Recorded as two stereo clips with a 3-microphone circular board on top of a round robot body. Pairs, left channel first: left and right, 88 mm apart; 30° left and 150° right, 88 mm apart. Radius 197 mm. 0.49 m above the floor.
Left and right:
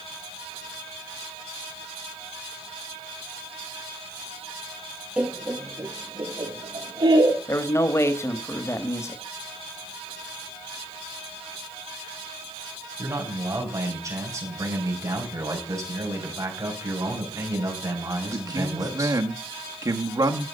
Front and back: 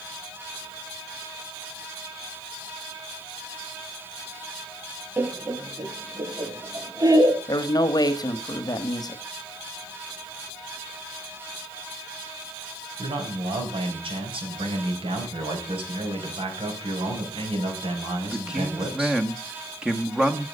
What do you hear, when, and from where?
5.2 s laughter: 155° right, 1.2 m; by 7.4 s 105° right, 2 m
7.5 s a man speaking: 45° left, 1.6 m
13.0 s a man speaking: 145° right, 4.5 m
18.3 s a man speaking: 75° right, 1.3 m